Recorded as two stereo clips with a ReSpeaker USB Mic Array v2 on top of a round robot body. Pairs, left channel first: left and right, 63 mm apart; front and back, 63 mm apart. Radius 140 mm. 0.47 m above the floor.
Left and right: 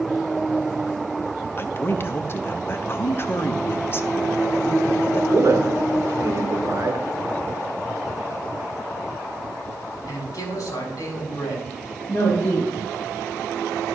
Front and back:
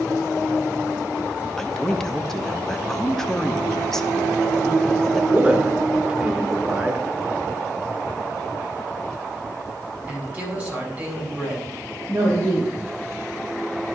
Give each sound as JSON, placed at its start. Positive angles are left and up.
{"t": 1.6, "sound": "a man speaking", "azimuth_deg": 80, "distance_m": 1.0}
{"t": 5.3, "sound": "a man speaking", "azimuth_deg": -115, "distance_m": 2.5}
{"t": 10.1, "sound": "a woman speaking", "azimuth_deg": 120, "distance_m": 4.0}
{"t": 12.0, "sound": "a woman speaking", "azimuth_deg": 145, "distance_m": 2.5}